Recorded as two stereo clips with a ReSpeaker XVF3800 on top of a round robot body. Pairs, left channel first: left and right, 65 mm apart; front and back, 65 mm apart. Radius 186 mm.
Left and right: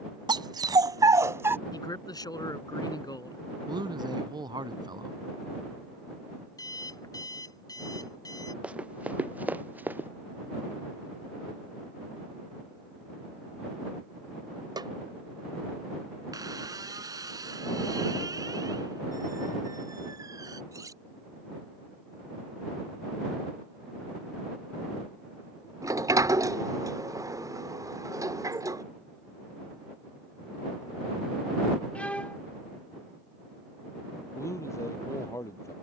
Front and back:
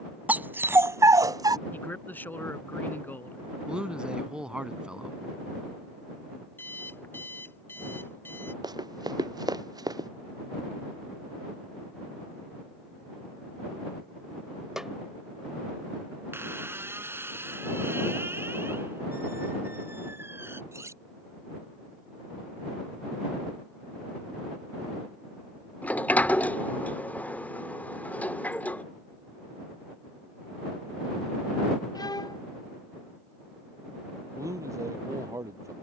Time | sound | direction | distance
0.3 | a dog barking | 110° right | ?
1.7 | a man speaking | 65° left | ?
3.7 | a man speaking | 105° right | ?
6.6 | an alarm clock | 60° left | ?
8.6 | running footsteps | 165° right | ?
14.8 | a snare drum | 95° right | ?
16.3 | a squeak | 125° right | ?
20.7 | cutlery clinking | 130° right | ?
25.8 | a sliding door | 65° right | ?
31.9 | a violin | 15° left | ?
34.4 | a man speaking | 135° left | ?